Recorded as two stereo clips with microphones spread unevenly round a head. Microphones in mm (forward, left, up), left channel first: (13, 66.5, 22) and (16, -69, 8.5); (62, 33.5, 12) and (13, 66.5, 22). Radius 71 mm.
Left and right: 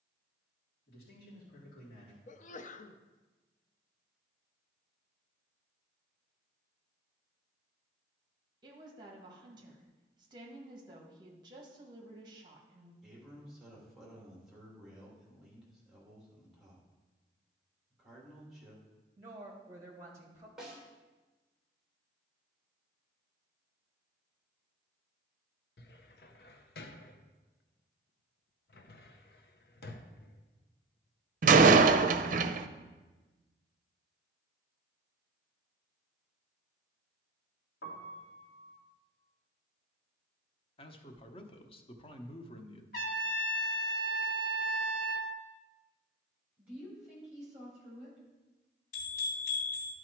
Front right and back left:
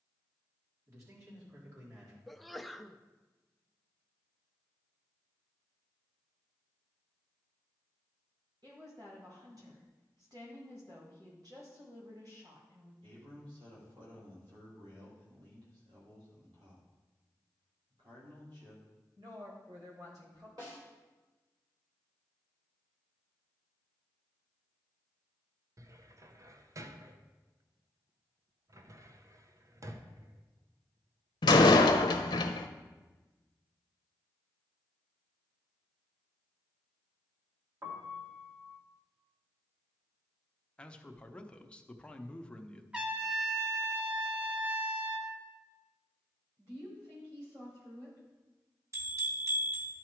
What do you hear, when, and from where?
0.9 s a man speaking: 110° left, 3 m
2.3 s a sneeze: 55° left, 0.7 m
8.6 s a woman speaking: 150° right, 1.5 m
13.0 s a man speaking: straight behind, 2.5 m
19.2 s a woman speaking: 160° right, 1.8 m
20.6 s a snare drum: 175° right, 2.5 m
25.8 s a cupboard door: 115° left, 0.7 m
31.4 s a door slam: 55° right, 0.5 m
37.8 s a piano: 105° left, 1.8 m
40.8 s a man speaking: 40° left, 0.9 m
42.9 s a trumpet: 80° left, 1.3 m
46.6 s a woman speaking: 170° right, 5 m
48.9 s a bell: 120° left, 1.9 m